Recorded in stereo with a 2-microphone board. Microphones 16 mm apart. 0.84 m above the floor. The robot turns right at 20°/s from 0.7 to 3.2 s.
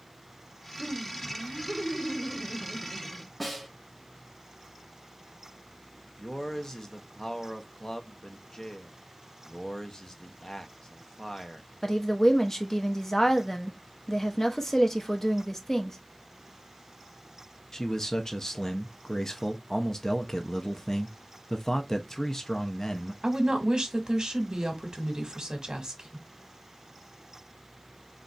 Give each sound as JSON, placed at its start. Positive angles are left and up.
{"t": 0.8, "sound": "laughter", "azimuth_deg": -105, "distance_m": 1.1}
{"t": 3.4, "sound": "a snare drum", "side_deg": 15, "distance_m": 1.2}
{"t": 6.2, "sound": "a man speaking", "side_deg": 45, "distance_m": 0.8}
{"t": 11.8, "sound": "a woman speaking", "side_deg": 35, "distance_m": 0.7}
{"t": 17.7, "sound": "a man speaking", "side_deg": 40, "distance_m": 0.6}
{"t": 23.2, "sound": "a woman speaking", "side_deg": -60, "distance_m": 1.2}